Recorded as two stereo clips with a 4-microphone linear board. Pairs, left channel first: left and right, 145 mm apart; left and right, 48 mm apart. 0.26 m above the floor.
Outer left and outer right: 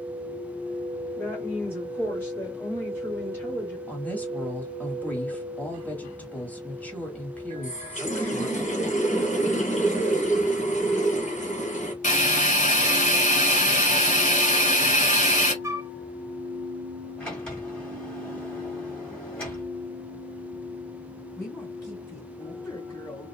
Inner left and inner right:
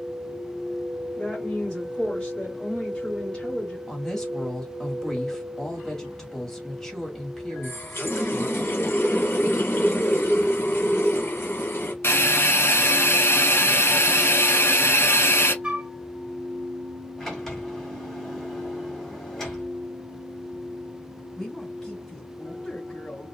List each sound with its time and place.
1.2 s a woman speaking: 15° left (ahead or behind), 1.6 m
3.9 s a woman speaking: 10° left (ahead or behind), 1.2 m
7.6 s a running tap: 60° left (ahead or behind), 1.3 m
12.0 s a hiss: 60° left (ahead or behind), 0.8 m
15.6 s a flute: 20° right (ahead or behind), 0.7 m
17.2 s a sliding door: 5° left (ahead or behind), 1.5 m
21.4 s a woman speaking: 20° left (ahead or behind), 1.5 m